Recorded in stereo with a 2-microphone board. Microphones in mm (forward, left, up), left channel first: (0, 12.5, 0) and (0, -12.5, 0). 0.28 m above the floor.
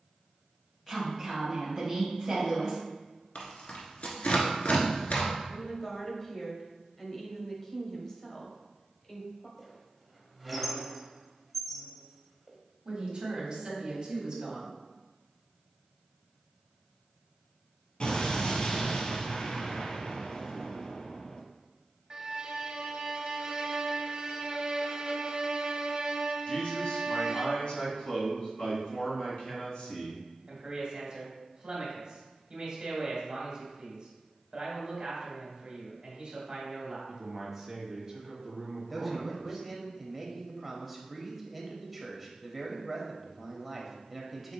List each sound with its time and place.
0.9 s a woman speaking: 5° right (ahead or behind), 1.2 m
3.4 s tearing paper: 75° left (ahead or behind), 1.1 m
5.5 s a woman speaking: 20° left (ahead or behind), 0.9 m
9.6 s a squeak: centre (ahead or behind), 0.7 m
12.8 s a woman speaking: 35° right (ahead or behind), 1.3 m
18.0 s an explosion: 45° left (ahead or behind), 1.0 m
22.1 s a violin: 35° right (ahead or behind), 0.5 m
26.5 s a man speaking: 50° left (ahead or behind), 1.9 m
30.5 s a man speaking: 35° right (ahead or behind), 1.7 m
37.1 s a man speaking: 15° right (ahead or behind), 1.6 m
38.9 s a man speaking: 5° right (ahead or behind), 0.9 m